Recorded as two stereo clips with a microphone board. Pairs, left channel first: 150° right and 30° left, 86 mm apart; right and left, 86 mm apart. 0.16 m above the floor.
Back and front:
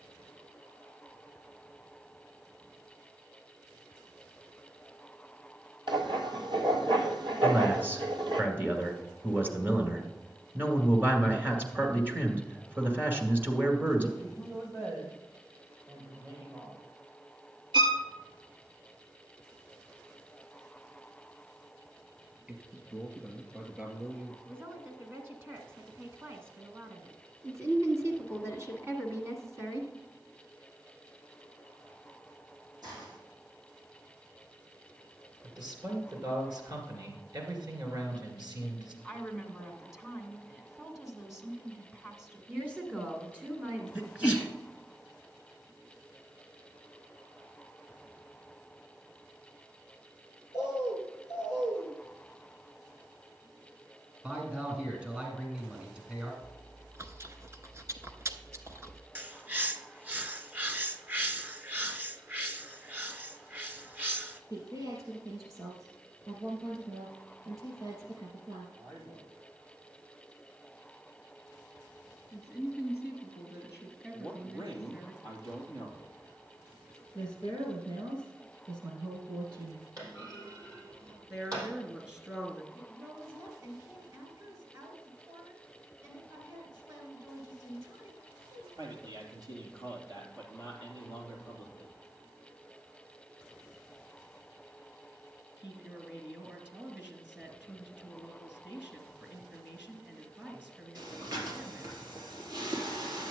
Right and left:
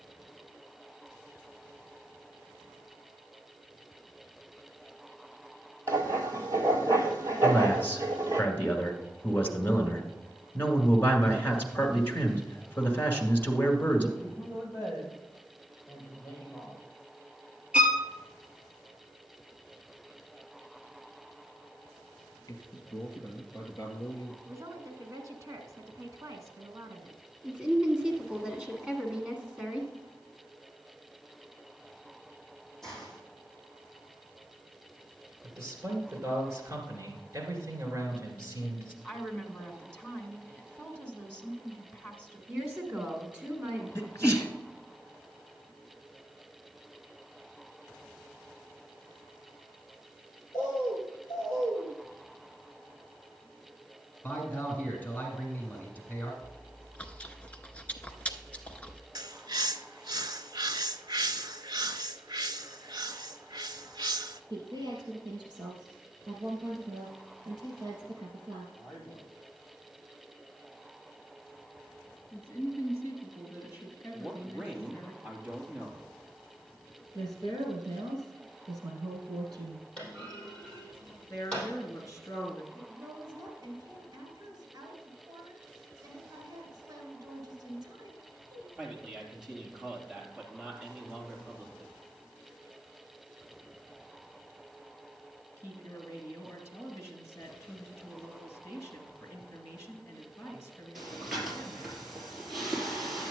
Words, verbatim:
"Alas," cried the other, who was the milliner, "no one will buy my hats partly trimmed, for the fashion is to wear birds." There's always just the wretched Turks had to pay twice for the lot of it. It's inconceivable that it should ever be necessary. But despite the dog's company, everything around him seemed... I remember at the time, it felt as though something had passed away. Years ago, two miners... Bide thou here till I bring thee money to pay our... Keep three eggs with a pinch of salt, add one pint of milk, and two-thirds of a cup of flour. It's inconceivable that it should ever what be ring? Necessary. I don't know. The spirit of the bells is my whole fortune. They are very much stronger. Noah's Luck and King Arthur's out of the corner, and if I hadn't slammed the door just in time... Privately, I continue to call it that, but not any longer publicly. Keep your radio or television set tuned to a local station for information and advice from your local government.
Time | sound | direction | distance
5.9 | writing | 35° left | 1.7 m
7.4 | a man speaking | 35° right | 2 m
14.2 | a woman speaking | 25° right | 4.5 m
17.7 | a violin | 15° left | 1.0 m
22.5 | a man speaking | 45° right | 2.5 m
24.4 | a woman speaking | 75° left | 1.3 m
27.4 | a woman speaking | 20° left | 1.5 m
32.8 | a hiss | 5° right | 3 m
35.4 | a man speaking | 40° left | 3 m
39.0 | a woman speaking | 45° right | 1.6 m
42.5 | a woman speaking | 35° left | 1.7 m
44.0 | a sneeze | 40° right | 1.9 m
50.5 | a bird | 35° left | 3.5 m
54.2 | a man speaking | 40° right | 1.8 m
56.4 | chewing | 20° right | 0.8 m
59.1 | a bird | 95° left | 0.6 m
64.5 | a woman speaking | 65° left | 3.5 m
68.8 | a man speaking | 5° right | 5 m
72.3 | a woman speaking | 40° right | 2.5 m
74.1 | a man speaking | 10° left | 3 m
77.2 | a woman speaking | 60° left | 4.5 m
80.0 | a clunk | 15° right | 5 m
81.3 | a woman speaking | 45° right | 2.5 m
82.7 | a woman speaking | 55° left | 3 m
88.8 | a man speaking | 5° left | 3 m
95.6 | a woman speaking | 40° right | 2.5 m
101.0 | breathing | 5° left | 3.5 m